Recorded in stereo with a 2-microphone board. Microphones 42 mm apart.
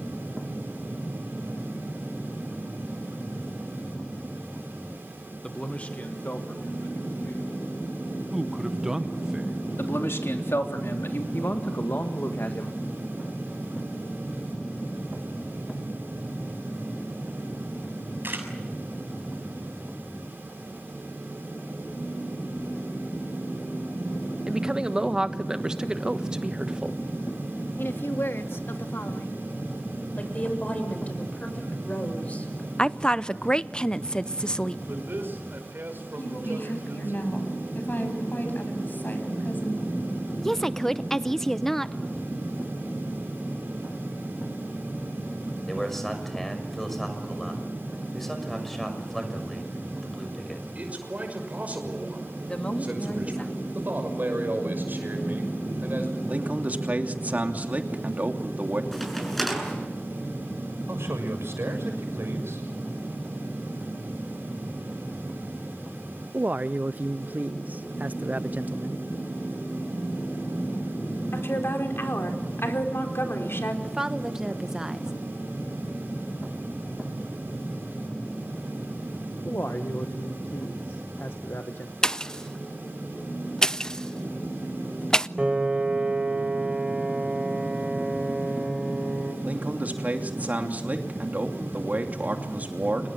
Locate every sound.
5.4 s a man speaking: 15° left (ahead or behind), 1.2 m; by 7.8 s 65° left (ahead or behind), 3.5 m
8.3 s a man speaking: 15° right (ahead or behind), 1.0 m
9.8 s a man speaking: 75° left (ahead or behind), 3.5 m
11.3 s a man speaking: 65° left (ahead or behind), 1.9 m
18.2 s a camera shutter: 50° right (ahead or behind), 7 m
24.5 s a woman speaking: 15° right (ahead or behind), 1.3 m
27.8 s a woman speaking: 65° left (ahead or behind), 2 m
30.2 s a woman speaking: 35° left (ahead or behind), 6.5 m
32.8 s a woman speaking: 20° left (ahead or behind), 0.7 m
34.9 s a man speaking: 55° right (ahead or behind), 5.5 m
36.2 s a woman speaking: 45° left (ahead or behind), 8.5 m
40.4 s a woman speaking: 10° left (ahead or behind), 0.6 m
45.7 s a man speaking: 5° left (ahead or behind), 5.5 m
50.8 s a man speaking: 35° right (ahead or behind), 5.5 m
52.4 s a woman speaking: 25° left (ahead or behind), 2.5 m
53.8 s a man speaking: 50° right (ahead or behind), 6 m
56.3 s a man speaking: 40° right (ahead or behind), 3 m
58.9 s a crack: 5° left (ahead or behind), 7.5 m
60.9 s a man speaking: 75° right (ahead or behind), 6.5 m
66.3 s a man speaking: 40° right (ahead or behind), 0.6 m
71.3 s a woman speaking: 70° left (ahead or behind), 4.5 m
73.8 s a woman speaking: 15° right (ahead or behind), 1.5 m
79.5 s a man speaking: 65° left (ahead or behind), 1.5 m
82.0 s a pop: 15° left (ahead or behind), 0.5 m
85.4 s a piano: 20° right (ahead or behind), 2.5 m
89.4 s a man speaking: 40° right (ahead or behind), 3 m